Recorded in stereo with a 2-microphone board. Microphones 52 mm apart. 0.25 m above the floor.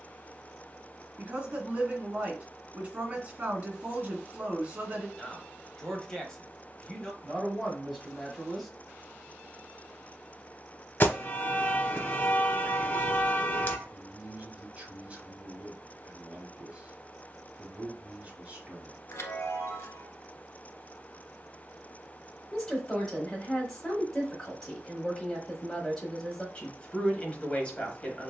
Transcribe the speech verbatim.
Because that living light, which from its fount effulgent flows, so that it... Now, George Jackson, do you know... Not a one, Mister Naturalist. The leaves of the trees hung limp and lifeless. The wood breeze was stirring. Mister Thornton had had some difficulty in working up his mother to the desire. She threw it into the wastebasket.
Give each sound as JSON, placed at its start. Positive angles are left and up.
{"t": 1.2, "sound": "a woman speaking", "side_deg": -30, "distance_m": 2.0}
{"t": 5.2, "sound": "a man speaking", "side_deg": 15, "distance_m": 1.0}
{"t": 7.2, "sound": "a man speaking", "side_deg": 0, "distance_m": 1.4}
{"t": 11.0, "sound": "an alarm", "side_deg": 40, "distance_m": 0.8}
{"t": 13.9, "sound": "a man speaking", "side_deg": -30, "distance_m": 1.2}
{"t": 19.1, "sound": "a chime", "side_deg": 70, "distance_m": 0.8}
{"t": 22.5, "sound": "a woman speaking", "side_deg": 10, "distance_m": 1.3}
{"t": 26.6, "sound": "a woman speaking", "side_deg": 25, "distance_m": 1.1}